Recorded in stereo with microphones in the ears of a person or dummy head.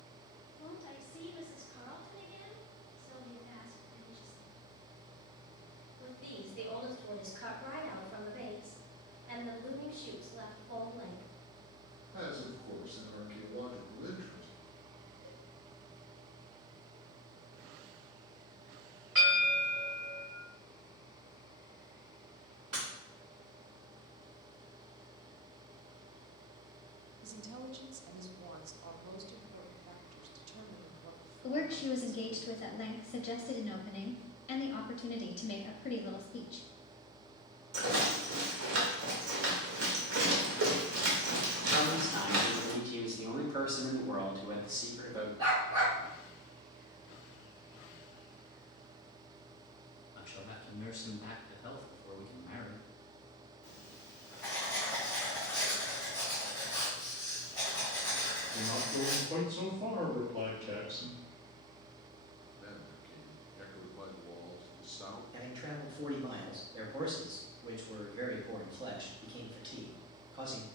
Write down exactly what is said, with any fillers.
Won't I see Missus Carleton again? Sylvia asked anxiously. With these, the oldest one is cut right out from the base, and the blooming shoots left full length. As, of course, an archaeological interest. His intelligence and his wants are most important factors determining what... The work she was engaged with at length suggested an opening and the opportunity to make a pretty little speech. Einstein believed he was the only person in the world who had the secret about... I shall have to nurse him back to health before we can marry. You're not going quite so far, replied Jackson. Then there came, echoed by the walls to the south. Having traveled forty miles, their horses, which were very poor in flesh, became fatigued, causing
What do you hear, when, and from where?
0.6 s a woman speaking: 40° left (ahead or behind), 0.7 m; by 4.5 s 65° right (ahead or behind), 2 m
6.0 s a woman speaking: 45° right (ahead or behind), 1.4 m
12.1 s a man speaking: 45° right (ahead or behind), 1.0 m
15.2 s a cowbell: 45° right (ahead or behind), 0.9 m
19.1 s a bell: 55° right (ahead or behind), 1.9 m
22.7 s breaking glass: 30° right (ahead or behind), 1.9 m
27.2 s a woman speaking: 80° right, 0.5 m
31.4 s a woman speaking: 40° left (ahead or behind), 0.5 m
37.7 s a rattle: 75° right (ahead or behind), 0.9 m
41.7 s a man speaking: 20° right (ahead or behind), 1.2 m
45.4 s a dog barking: 25° right (ahead or behind), 1.8 m
50.1 s a man speaking: 55° left (ahead or behind), 1.0 m
53.6 s writing: 10° left (ahead or behind), 1.4 m
58.5 s a man speaking: 30° right (ahead or behind), 1.4 m
62.6 s a man speaking: centre (ahead or behind), 0.5 m
65.3 s a man speaking: 25° right (ahead or behind), 0.8 m